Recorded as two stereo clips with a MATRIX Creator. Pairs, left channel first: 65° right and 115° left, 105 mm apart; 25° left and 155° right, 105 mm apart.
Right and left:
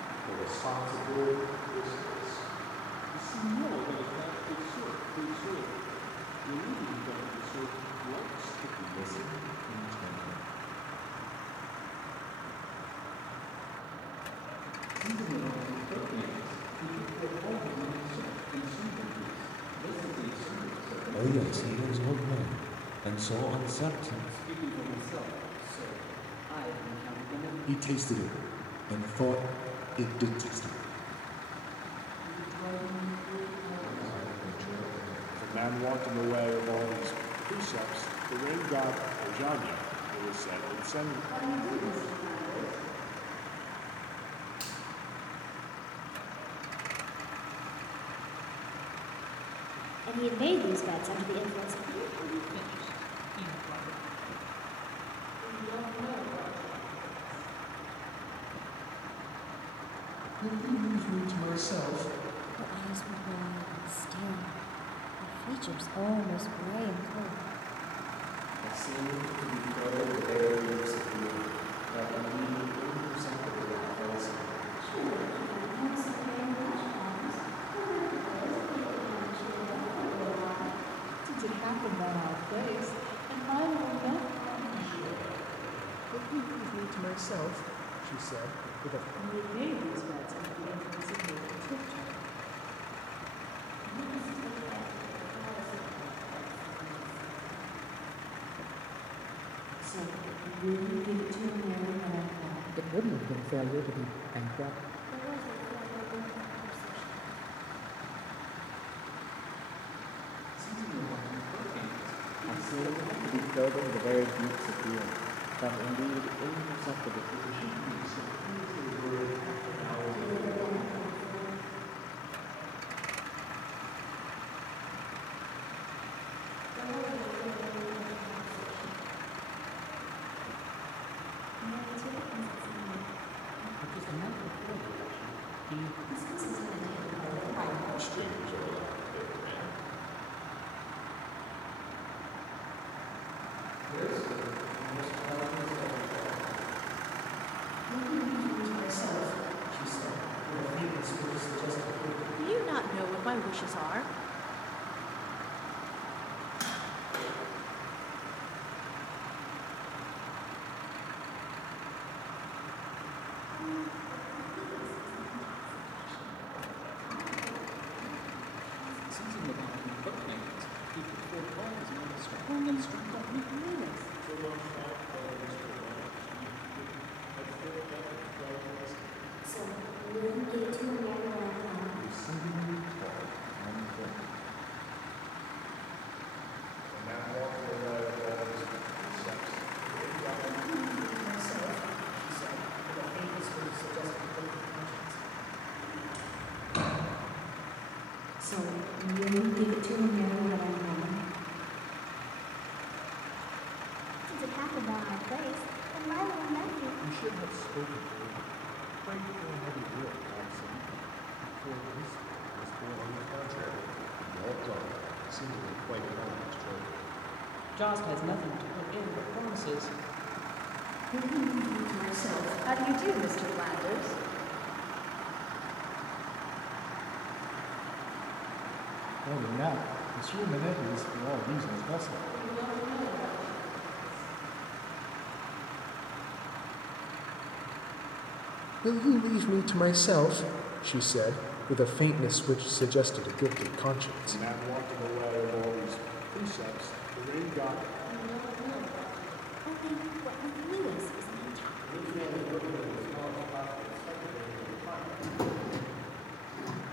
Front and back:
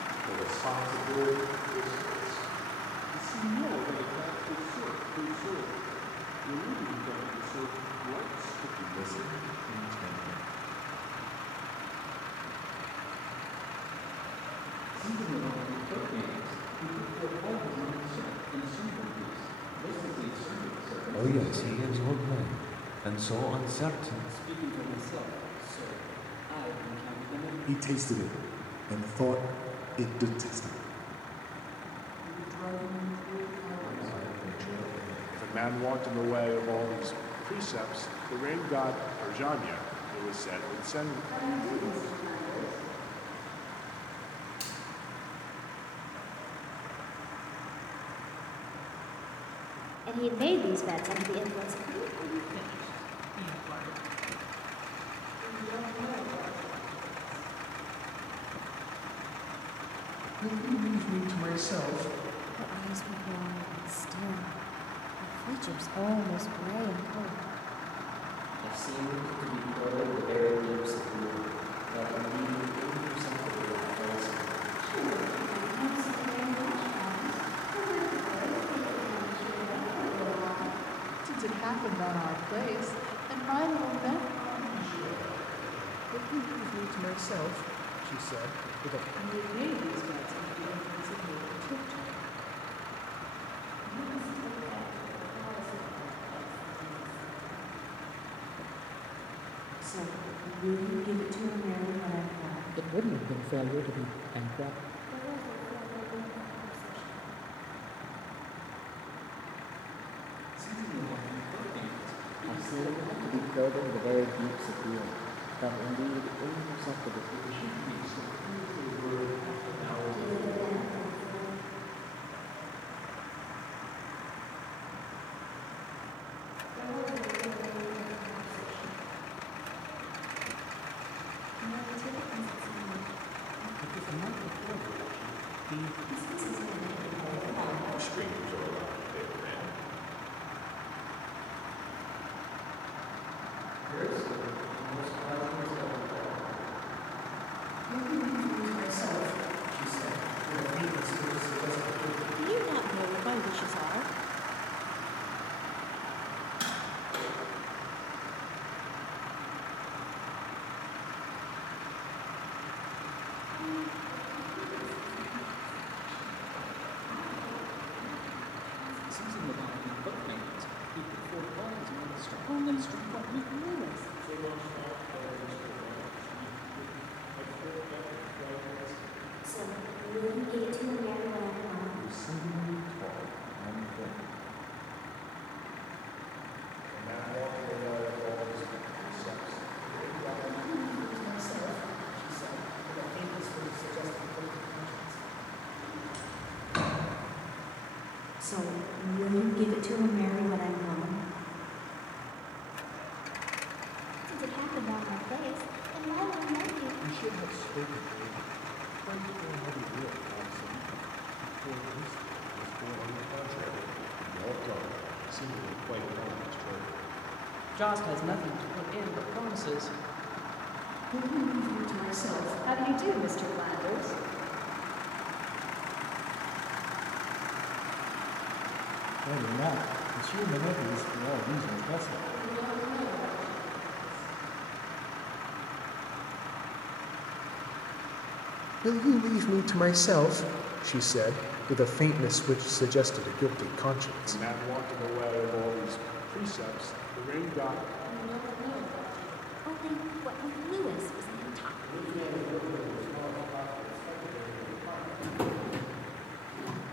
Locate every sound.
0.3 s a man speaking: 95° right, 1.0 m; by 2.5 s 105° right, 2.5 m
3.1 s a man speaking: 95° right, 0.8 m
8.8 s a man speaking: 70° right, 2 m
14.9 s a man speaking: 70° right, 3 m
21.1 s a man speaking: 55° right, 0.9 m
24.3 s a man speaking: 145° right, 2 m
27.7 s a man speaking: 95° right, 0.6 m
32.2 s a woman speaking: 65° right, 1.8 m
33.8 s a man speaking: 110° right, 3 m
35.3 s a man speaking: 105° left, 0.7 m
41.3 s a woman speaking: 170° left, 2.5 m
44.6 s a finger snap: 170° right, 2.5 m
50.1 s a woman speaking: 75° right, 0.8 m
51.9 s a woman speaking: 50° right, 1.1 m
55.4 s a woman speaking: 150° right, 5 m
60.4 s a man speaking: 80° right, 2.0 m
62.6 s a woman speaking: 35° right, 0.6 m
68.6 s a man speaking: 130° right, 3 m
74.8 s a woman speaking: 80° right, 3.5 m
81.2 s a woman speaking: 110° left, 1.0 m
84.4 s a man speaking: 100° right, 4 m
86.1 s a man speaking: 40° right, 0.6 m
89.2 s a woman speaking: straight behind, 2.5 m
93.8 s a woman speaking: 120° right, 5 m
99.8 s a woman speaking: 125° left, 1.1 m
102.8 s a man speaking: 165° left, 0.6 m
105.1 s a woman speaking: straight behind, 3 m
110.6 s a man speaking: 165° right, 3.5 m
112.5 s a man speaking: 130° right, 0.6 m
117.3 s a man speaking: 135° right, 3 m
120.1 s a woman speaking: 115° right, 2.5 m
126.7 s a woman speaking: straight behind, 5 m
131.6 s a woman speaking: 120° left, 1.2 m
133.8 s a man speaking: 50° right, 0.9 m
136.1 s a woman speaking: 175° left, 4 m
137.8 s a man speaking: 90° right, 1.5 m
143.8 s a man speaking: 90° right, 5 m
147.9 s a man speaking: 85° right, 4 m
152.4 s a woman speaking: 155° right, 0.6 m
156.6 s tapping: 125° right, 1.8 m
163.5 s a woman speaking: 160° right, 4.5 m
169.1 s a man speaking: 110° right, 1.1 m
172.5 s a woman speaking: 115° left, 0.6 m
174.2 s a man speaking: 155° right, 3 m
179.4 s a woman speaking: 115° right, 3.5 m
181.9 s a man speaking: 60° right, 0.9 m
186.8 s a man speaking: 165° right, 4 m
190.4 s a man speaking: straight behind, 4.5 m
195.8 s a sliding door: 75° right, 3 m
198.4 s a woman speaking: 120° left, 1.2 m
204.3 s a woman speaking: straight behind, 1.2 m
207.0 s a man speaking: 45° left, 0.6 m
213.0 s a man speaking: 160° left, 1.3 m
217.8 s a woman speaking: 65° right, 1.2 m
221.1 s a man speaking: 175° right, 2.5 m
222.7 s a woman speaking: 170° right, 1.6 m
229.2 s a man speaking: 35° left, 0.6 m
232.3 s a woman speaking: 150° right, 3 m
238.8 s a man speaking: 30° right, 0.5 m
244.2 s a man speaking: 105° left, 0.9 m
248.1 s a woman speaking: 110° right, 1.8 m
249.7 s a woman speaking: 75° right, 0.9 m
251.8 s a man speaking: 160° right, 3.5 m
255.2 s a drawer: 95° right, 0.7 m